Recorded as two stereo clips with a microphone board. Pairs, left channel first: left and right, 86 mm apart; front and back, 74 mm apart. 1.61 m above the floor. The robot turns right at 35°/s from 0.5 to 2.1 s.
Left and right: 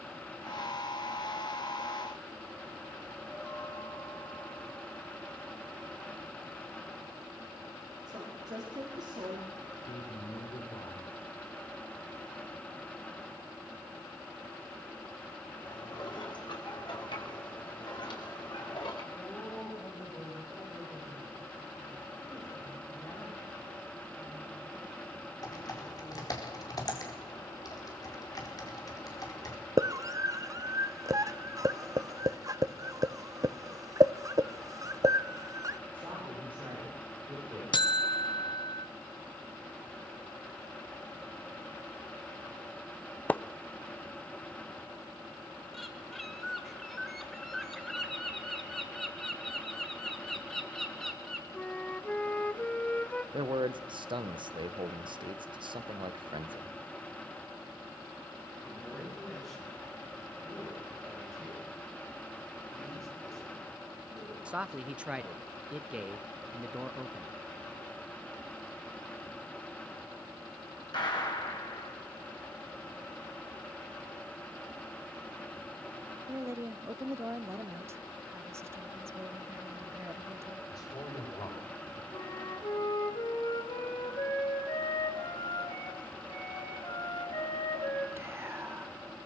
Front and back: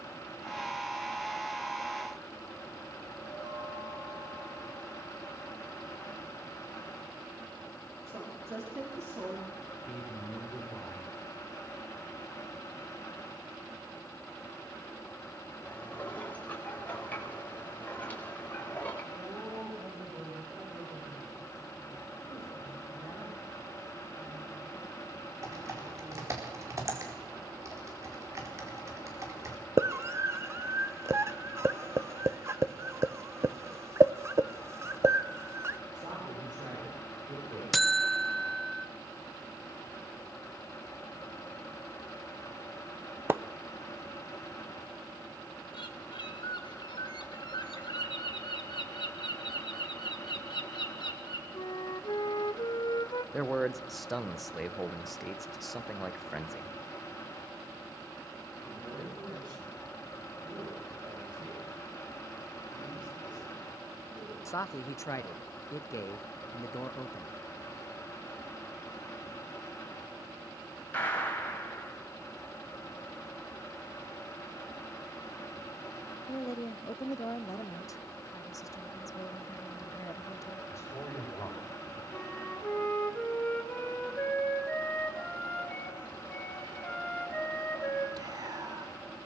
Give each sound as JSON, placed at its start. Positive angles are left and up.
{"t": 3.2, "sound": "a chime", "azimuth_deg": 155, "distance_m": 4.5}
{"t": 8.1, "sound": "a woman speaking", "azimuth_deg": -130, "distance_m": 4.5}
{"t": 9.7, "sound": "a man speaking", "azimuth_deg": 90, "distance_m": 6.0}
{"t": 15.7, "sound": "dishes clattering", "azimuth_deg": 65, "distance_m": 4.5}
{"t": 19.1, "sound": "a woman speaking", "azimuth_deg": 140, "distance_m": 8.5}
{"t": 25.4, "sound": "typing on a keyboard", "azimuth_deg": 130, "distance_m": 4.5}
{"t": 29.8, "sound": "a scream", "azimuth_deg": -135, "distance_m": 0.7}
{"t": 35.9, "sound": "a man speaking", "azimuth_deg": -160, "distance_m": 7.5}
{"t": 37.7, "sound": "a buzzer", "azimuth_deg": 90, "distance_m": 1.0}
{"t": 43.3, "sound": "a splash", "azimuth_deg": 150, "distance_m": 0.6}
{"t": 45.7, "sound": "a bird", "azimuth_deg": 5, "distance_m": 2.5}
{"t": 51.5, "sound": "a flute", "azimuth_deg": 15, "distance_m": 0.9}
{"t": 53.3, "sound": "a man speaking", "azimuth_deg": -90, "distance_m": 0.9}
{"t": 58.6, "sound": "a man speaking", "azimuth_deg": 175, "distance_m": 9.5}
{"t": 64.5, "sound": "a man speaking", "azimuth_deg": -20, "distance_m": 0.5}
{"t": 70.9, "sound": "a gunshot", "azimuth_deg": 65, "distance_m": 5.0}
{"t": 76.3, "sound": "a woman speaking", "azimuth_deg": -35, "distance_m": 0.5}
{"t": 80.7, "sound": "a man speaking", "azimuth_deg": 55, "distance_m": 8.0}
{"t": 82.1, "sound": "a flute", "azimuth_deg": 70, "distance_m": 5.5}
{"t": 88.2, "sound": "whispering", "azimuth_deg": -150, "distance_m": 1.1}